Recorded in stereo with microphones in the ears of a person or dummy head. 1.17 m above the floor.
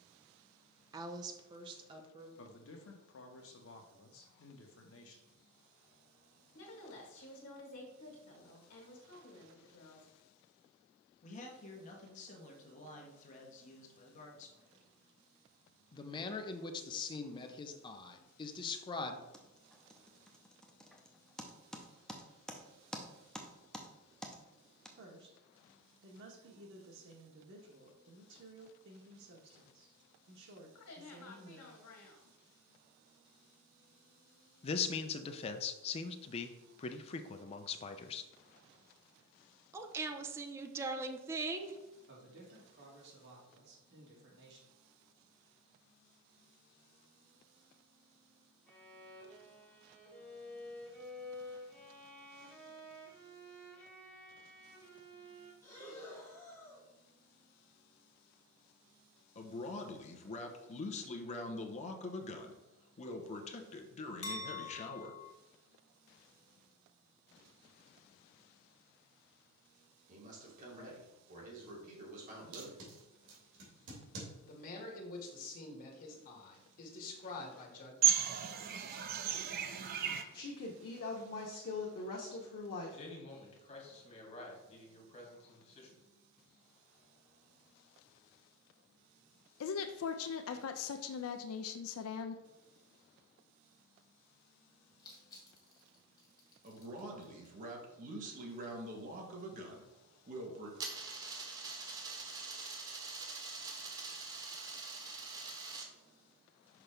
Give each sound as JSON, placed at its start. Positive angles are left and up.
{"t": 0.9, "sound": "a woman speaking", "side_deg": -20, "distance_m": 0.6}
{"t": 2.4, "sound": "a man speaking", "side_deg": 60, "distance_m": 1.2}
{"t": 6.5, "sound": "a woman speaking", "side_deg": 65, "distance_m": 1.6}
{"t": 11.2, "sound": "a man speaking", "side_deg": 50, "distance_m": 1.2}
{"t": 15.9, "sound": "a man speaking", "side_deg": 30, "distance_m": 0.8}
{"t": 19.3, "sound": "typing on a keyboard", "side_deg": -5, "distance_m": 0.6}
{"t": 25.0, "sound": "a woman speaking", "side_deg": -65, "distance_m": 1.1}
{"t": 30.8, "sound": "a woman speaking", "side_deg": 70, "distance_m": 1.6}
{"t": 34.6, "sound": "a man speaking", "side_deg": 35, "distance_m": 0.6}
{"t": 39.7, "sound": "a woman speaking", "side_deg": -20, "distance_m": 0.7}
{"t": 42.1, "sound": "a man speaking", "side_deg": -60, "distance_m": 2.5}
{"t": 48.7, "sound": "a violin", "side_deg": 10, "distance_m": 3.0}
{"t": 55.6, "sound": "breathing", "side_deg": 15, "distance_m": 3.0}
{"t": 59.4, "sound": "a man speaking", "side_deg": 35, "distance_m": 1.1}
{"t": 64.2, "sound": "a clink", "side_deg": 30, "distance_m": 0.8}
{"t": 70.1, "sound": "a man speaking", "side_deg": -45, "distance_m": 3.0}
{"t": 72.5, "sound": "tape being pulled", "side_deg": -65, "distance_m": 2.5}
{"t": 74.4, "sound": "a man speaking", "side_deg": 50, "distance_m": 1.9}
{"t": 78.0, "sound": "a bird", "side_deg": -50, "distance_m": 0.6}
{"t": 80.3, "sound": "a woman speaking", "side_deg": 50, "distance_m": 1.0}
{"t": 82.9, "sound": "a man speaking", "side_deg": 40, "distance_m": 2.5}
{"t": 89.6, "sound": "a woman speaking", "side_deg": 85, "distance_m": 0.5}
{"t": 95.0, "sound": "crushing", "side_deg": 25, "distance_m": 2.0}
{"t": 96.6, "sound": "a man speaking", "side_deg": -45, "distance_m": 1.8}
{"t": 100.8, "sound": "a dropped coin", "side_deg": -20, "distance_m": 1.3}